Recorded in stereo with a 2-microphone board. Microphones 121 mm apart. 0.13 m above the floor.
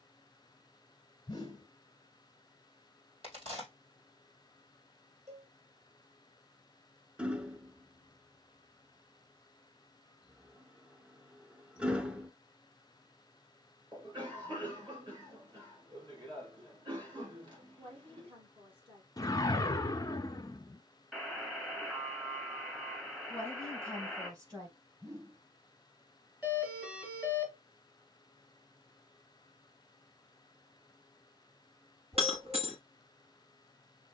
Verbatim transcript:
What have you come for, Striker? What have you come for, Striker?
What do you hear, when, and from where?
1.3 s a whoosh: 35° left (ahead or behind), 0.9 m
3.2 s a crack: 55° right (ahead or behind), 4.5 m
5.3 s a cowbell: 80° right, 3 m
7.2 s hammering: 10° right (ahead or behind), 0.7 m
13.9 s a cough: 40° right (ahead or behind), 4 m
17.8 s a woman speaking: 50° right (ahead or behind), 4 m
19.2 s a whoosh: 30° left (ahead or behind), 0.5 m
21.1 s a buzzer: 5° right (ahead or behind), 1.3 m
23.3 s a woman speaking: 30° right (ahead or behind), 3 m
25.0 s a whoosh: 25° right (ahead or behind), 2.5 m
26.4 s a doorbell: 10° right (ahead or behind), 1.8 m
32.1 s breaking glass: 55° right (ahead or behind), 1.5 m